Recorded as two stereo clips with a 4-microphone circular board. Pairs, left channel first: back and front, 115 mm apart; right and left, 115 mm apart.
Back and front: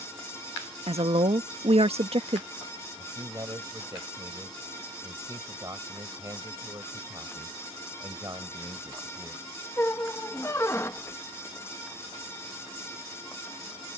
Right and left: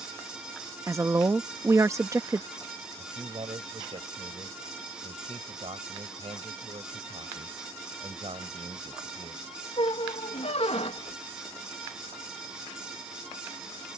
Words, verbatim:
As a law, we are subjected. Two letters were dictated, a sheaf of documents handed to her to copy, and John Dean disappeared.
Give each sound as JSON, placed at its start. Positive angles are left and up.
{"t": 0.9, "sound": "a woman speaking", "azimuth_deg": 25}
{"t": 3.0, "sound": "a man speaking", "azimuth_deg": 60}
{"t": 9.8, "sound": "a squeak", "azimuth_deg": -115}